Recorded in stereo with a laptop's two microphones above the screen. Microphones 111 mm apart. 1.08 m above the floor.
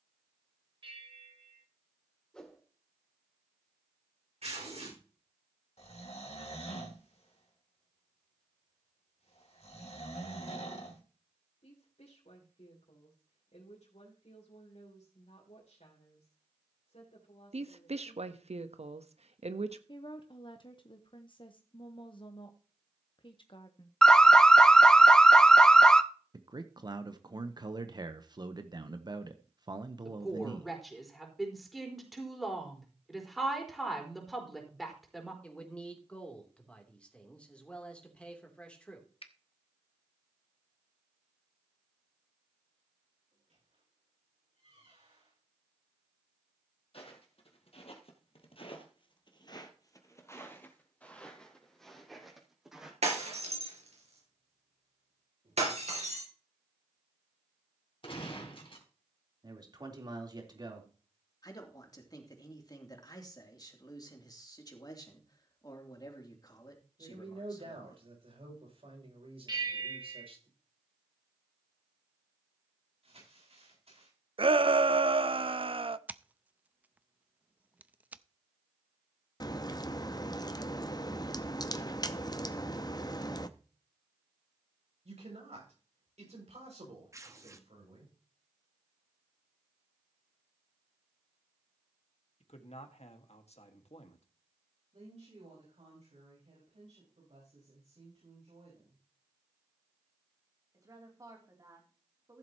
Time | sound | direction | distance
0.8 | a bell | 55° right (ahead or behind) | 1.7 m
2.3 | a whoosh | 5° left (ahead or behind) | 1.5 m
4.4 | tearing paper | 75° right (ahead or behind) | 4.5 m
5.8 | snoring | 75° left (ahead or behind) | 2.5 m
11.6 | a woman speaking | 85° left | 3 m
17.5 | a woman speaking | 75° right (ahead or behind) | 1.0 m
19.9 | a woman speaking | 50° left (ahead or behind) | 0.9 m
24.0 | an alarm | 5° left (ahead or behind) | 0.7 m
26.3 | a man speaking | 40° right (ahead or behind) | 0.8 m
30.1 | a woman speaking | centre (ahead or behind) | 4.5 m
35.4 | a man speaking | 10° left (ahead or behind) | 3 m
39.2 | a finger snap | 60° left (ahead or behind) | 0.8 m
43.3 | a squeak | 70° right (ahead or behind) | 5.5 m
46.9 | footsteps | 60° left (ahead or behind) | 2.5 m
53.0 | breaking glass | 80° right | 4 m
58.0 | a gunshot | 55° left (ahead or behind) | 3 m
59.4 | a man speaking | 40° right (ahead or behind) | 3.5 m
61.4 | a man speaking | 35° left (ahead or behind) | 3 m
67.0 | a man speaking | 60° right (ahead or behind) | 6.5 m
69.5 | a bell | 45° right (ahead or behind) | 4.5 m
73.0 | crumpling | 70° right (ahead or behind) | 8.5 m
74.4 | a shout | 55° right (ahead or behind) | 0.5 m
76.1 | scissors | 15° right (ahead or behind) | 0.5 m
79.4 | a crack | 35° left (ahead or behind) | 0.5 m
85.0 | a man speaking | 80° right | 6 m
87.1 | tearing paper | 30° right (ahead or behind) | 0.8 m
92.4 | a man speaking | 75° left (ahead or behind) | 1.6 m
94.9 | a woman speaking | 85° right | 5 m
100.7 | a woman speaking | 35° right (ahead or behind) | 3 m